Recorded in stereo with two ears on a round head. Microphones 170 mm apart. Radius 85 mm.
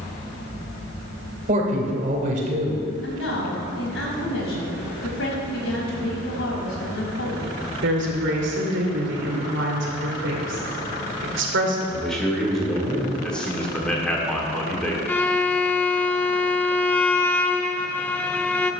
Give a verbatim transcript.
Poor people always do. And now, in admonition, the friend began to read the horrors of the poem. There is a grace and dignity in the lines of her face, expressive. The Syrians go home. As soon as the men had my money, they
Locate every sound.
1.5 s a man speaking: 45° right (ahead or behind), 2.5 m
3.0 s a woman speaking: 75° left (ahead or behind), 4 m
7.8 s a woman speaking: 70° right (ahead or behind), 2.5 m
11.9 s a man speaking: 5° left (ahead or behind), 2 m
13.2 s a man speaking: 5° left (ahead or behind), 1.8 m
15.1 s a violin: 10° left (ahead or behind), 0.6 m